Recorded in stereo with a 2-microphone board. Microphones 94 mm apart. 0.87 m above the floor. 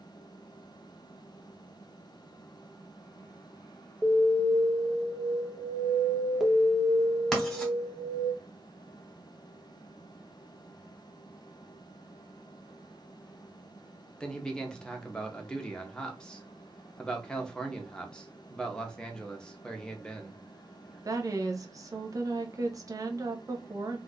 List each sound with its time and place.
4.0 s an alarm: 5° right (ahead or behind), 0.9 m
7.3 s writing: 5° left (ahead or behind), 1.5 m
14.2 s a man speaking: 10° left (ahead or behind), 0.8 m
21.1 s a woman speaking: 35° right (ahead or behind), 0.7 m